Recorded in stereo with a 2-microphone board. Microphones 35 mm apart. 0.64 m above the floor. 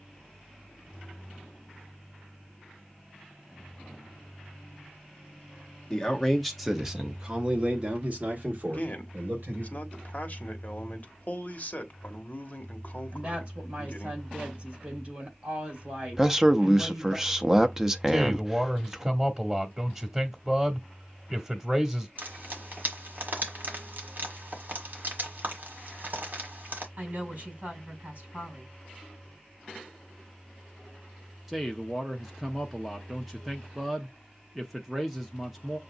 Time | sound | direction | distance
5.9 | a man speaking | 25° left (ahead or behind) | 1.1 m
8.7 | a man speaking | 45° left (ahead or behind) | 1.3 m
13.1 | a woman speaking | 35° right (ahead or behind) | 4 m
16.2 | a man speaking | 10° right (ahead or behind) | 0.5 m
18.1 | a man speaking | 10° right (ahead or behind) | 1.0 m
22.2 | frying | 55° right (ahead or behind) | 1.5 m
27.0 | a woman speaking | 35° right (ahead or behind) | 5.5 m
31.5 | a man speaking | centre (ahead or behind) | 0.7 m